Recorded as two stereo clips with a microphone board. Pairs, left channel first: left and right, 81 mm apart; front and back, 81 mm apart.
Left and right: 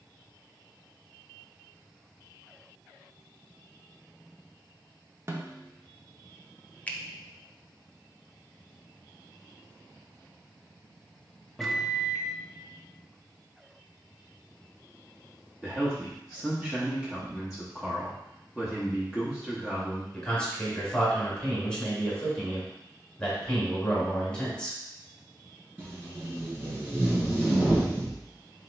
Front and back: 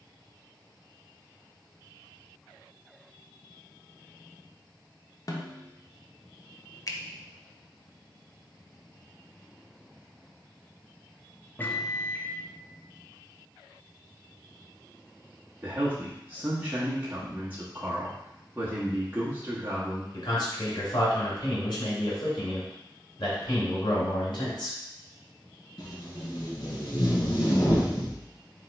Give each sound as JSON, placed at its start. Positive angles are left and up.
{"t": 5.3, "sound": "a snare drum", "azimuth_deg": -35, "distance_m": 0.6}
{"t": 6.9, "sound": "a finger snap", "azimuth_deg": 25, "distance_m": 0.6}
{"t": 11.6, "sound": "a microwave", "azimuth_deg": 5, "distance_m": 0.5}
{"t": 15.6, "sound": "a man speaking", "azimuth_deg": -160, "distance_m": 0.9}
{"t": 20.1, "sound": "a man speaking", "azimuth_deg": 15, "distance_m": 1.9}
{"t": 25.8, "sound": "tape being pulled", "azimuth_deg": -25, "distance_m": 1.6}